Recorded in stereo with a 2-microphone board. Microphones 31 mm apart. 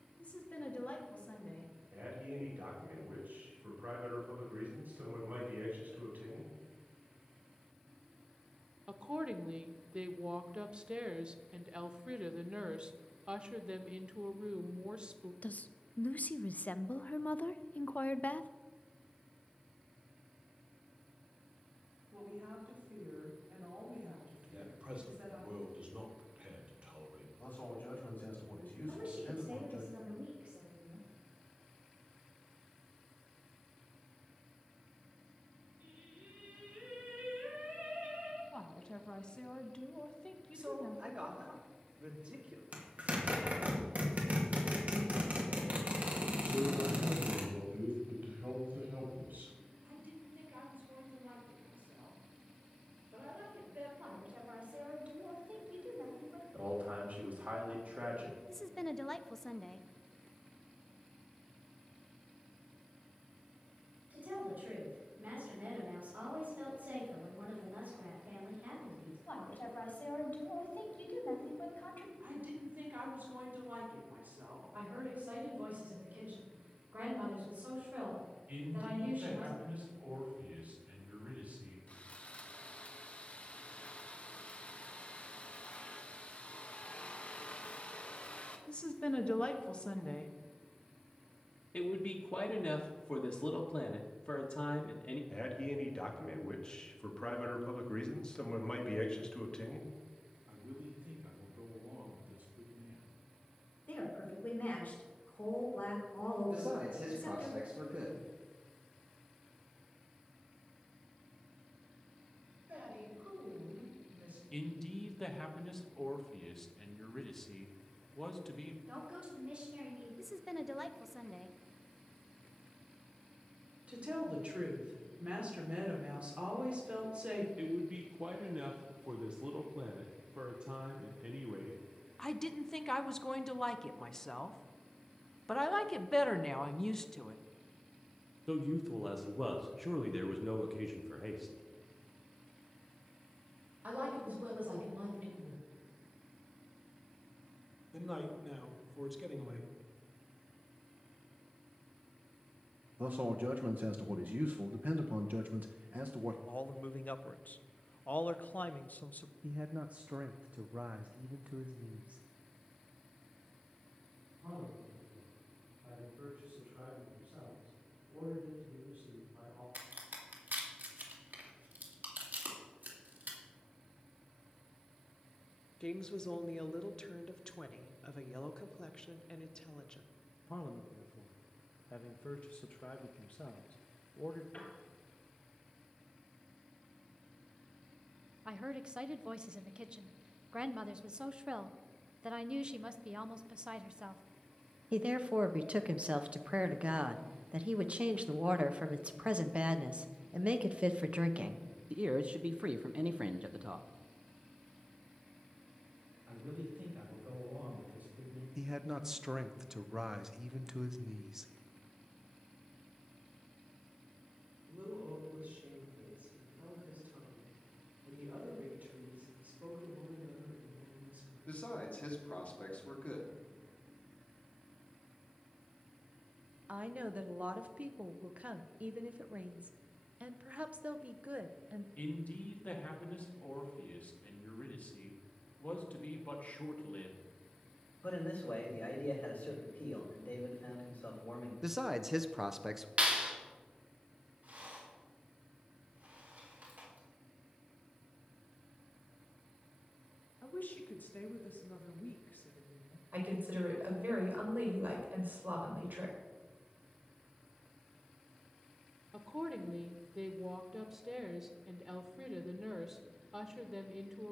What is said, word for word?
This has been a delightful Sunday. Had he any document which, for private or public reasons, someone might be anxious to obtain? Accordingly, they walked upstairs, and Elfrida, the nurse, ushered them into a room more spooky. Does Lucy resemble her mother? Inquired Beth. What we have to fear, and all we have to fear, yeah, the present world does not care to tolerate. That's all judgment as to what is useful. I wish you could say this another week, so wow, whatever I say or do or think, you so do know. I got that. Ridiculous. So I didn't think I was going to like it myself. But I like it better fun. Whatever I say or do or think, you do nothing but... At all times she was highly tragic. This has been a delightful Sunday. To tell the truth, Master Meadowmouse always felt safer when one of the Muskrat family happened to be. Why, whatever I say or do or think, you do nothing but contradict. I didn't think I was going to like it myself. I heard excited voices in the kitchen. Grandmother's was so shrill Indeed, that I knew she was... the happiness of Orpheus and Eurydice. This has been a delightful Sunday. It would be quite enough for this little planet for a time in any... Had he any document which, for private or public reasons, someone might be anxious to obtain? I really think I will go along with this good man. They are perfectly matched. Coal black all over. Besides, his prospects were good. Very cool. Indeed, the happiness of Orpheus and Eurydice was to be... Don't go to the missionary meeting. This has been a delightful Sunday. To tell the truth, Master Meadowmouse always felt safe. It would be quite enough for this little planet for a time at any rate. I didn't think I was going to like it myself, but I like it better now. I'm used to it. Though youthful as it was, surely there was no occasion for haste. I like it as well as I can like it. Good night now, for it's getting late. Thus all judgments as to what is useful depend upon judgments as to what... All are moving upwards. All are climbing some... He had not strength to rise even to his knees. Honorable, by the virtues subscribing themselves, ordered them to be received by all. James was only a little turned of twenty, of a yellow complexion and intelligent. Parliament, therefore, having first subscribed with themselves, ordered... I heard excited voices in the kitchen. Grandmother's was so shrill that I knew she must be almost beside herself. He therefore betook himself to prayer to God, that he would change the water from its present badness and make it fit for drinking. The ears should be free from any fringe at the top. I really think I will go along with this. He had not strength to rise even to his knees. Little Oak was shamefaced and held his tongue. In the other big trees spoke of one another in whispers. Besides, his prospects were good. I know that a lot of people will come, even if it rains, and perhaps they'll be good. And indeed, the happiness of Orpheus and Eurydice was to be but short-lived. But in this way, the idea had a certain appeal, and David found himself warming. Besides, his prospects... I wish you could stay with us another week, said Amelia. I consider it a very unladylike and slovenly trick. Accordingly, they walked upstairs, and Elfrida, the nurse, ushered them into a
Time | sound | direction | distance
0.2 | a woman speaking | 55° left (ahead or behind) | 2.5 m
1.9 | a man speaking | 80° right | 5 m
8.9 | a woman speaking | 30° right (ahead or behind) | 0.9 m
15.4 | a woman speaking | 55° left (ahead or behind) | 0.5 m
22.1 | a woman speaking | 60° right (ahead or behind) | 6 m
24.4 | a man speaking | 40° right (ahead or behind) | 3 m
27.4 | a man speaking | 80° left | 3.5 m
28.9 | a woman speaking | 60° right (ahead or behind) | 2 m
35.8 | singing | 70° right (ahead or behind) | 6 m
38.5 | a woman speaking | 30° left (ahead or behind) | 1.3 m
40.5 | a man speaking | 40° right (ahead or behind) | 2.5 m
42.7 | a zipper | 55° right (ahead or behind) | 2.5 m
46.4 | a man speaking | 90° right | 5 m
49.8 | a woman speaking | 80° right | 4.5 m
54.0 | a woman speaking | 45° right (ahead or behind) | 3.5 m
56.5 | a man speaking | 60° right (ahead or behind) | 2.5 m
58.5 | a woman speaking | 10° left (ahead or behind) | 0.6 m
64.1 | a woman speaking | 75° right (ahead or behind) | 5 m
69.3 | a woman speaking | 80° left | 4 m
72.2 | a woman speaking | 80° right | 4.5 m
74.7 | a woman speaking | 75° right (ahead or behind) | 5 m
78.5 | a man speaking | 55° right (ahead or behind) | 5.5 m
81.9 | sawing | 45° left (ahead or behind) | 1.1 m
88.7 | a woman speaking | 35° left (ahead or behind) | 1.3 m
91.7 | a man speaking | 60° left (ahead or behind) | 1.1 m
95.3 | a man speaking | 25° left (ahead or behind) | 1.7 m
100.5 | a man speaking | 75° right (ahead or behind) | 3.5 m
103.9 | a woman speaking | 70° left (ahead or behind) | 3.5 m
106.5 | a man speaking | 65° right (ahead or behind) | 1.8 m
112.7 | a woman speaking | 70° right (ahead or behind) | 6 m
114.5 | a man speaking | 10° left (ahead or behind) | 1.4 m
118.9 | a woman speaking | 40° right (ahead or behind) | 3.5 m
120.2 | a woman speaking | centre (ahead or behind) | 0.8 m
123.9 | a woman speaking | 45° right (ahead or behind) | 3 m
127.6 | a man speaking | 35° right (ahead or behind) | 1.1 m
132.2 | a woman speaking | 15° left (ahead or behind) | 0.8 m
138.5 | a man speaking | centre (ahead or behind) | 1.1 m
143.8 | a woman speaking | 70° right (ahead or behind) | 6 m
147.9 | a man speaking | centre (ahead or behind) | 1.8 m
153.0 | a man speaking | 75° right (ahead or behind) | 0.8 m
156.5 | a man speaking | 60° left (ahead or behind) | 0.7 m
159.4 | a man speaking | 50° right (ahead or behind) | 0.6 m
164.4 | a man speaking | 80° right | 4.5 m
169.7 | a crack | 85° right | 2.5 m
175.8 | a woman speaking | 25° left (ahead or behind) | 0.9 m
180.5 | a man speaking | 55° left (ahead or behind) | 0.7 m
184.5 | a piano | 50° left (ahead or behind) | 4.5 m
188.4 | a woman speaking | 30° right (ahead or behind) | 0.6 m
194.9 | a woman speaking | 40° right (ahead or behind) | 0.8 m
201.9 | a man speaking | 40° right (ahead or behind) | 0.6 m
206.3 | a man speaking | 65° right (ahead or behind) | 6.5 m
208.6 | a man speaking | 15° right (ahead or behind) | 0.8 m
214.7 | a woman speaking | 75° right (ahead or behind) | 5 m
221.5 | a man speaking | 55° left (ahead or behind) | 2 m
226.7 | a woman speaking | 50° right (ahead or behind) | 0.8 m
232.0 | a man speaking | 55° left (ahead or behind) | 2 m
238.0 | a man speaking | 75° left (ahead or behind) | 3.5 m
241.6 | a man speaking | 10° right (ahead or behind) | 0.6 m
243.0 | a clap | 40° right (ahead or behind) | 2 m
244.4 | a rattle | 65° right (ahead or behind) | 3.5 m
250.4 | a woman speaking | 75° left (ahead or behind) | 1.5 m
253.1 | a woman speaking | 90° right | 4 m
259.1 | a woman speaking | 20° right (ahead or behind) | 0.9 m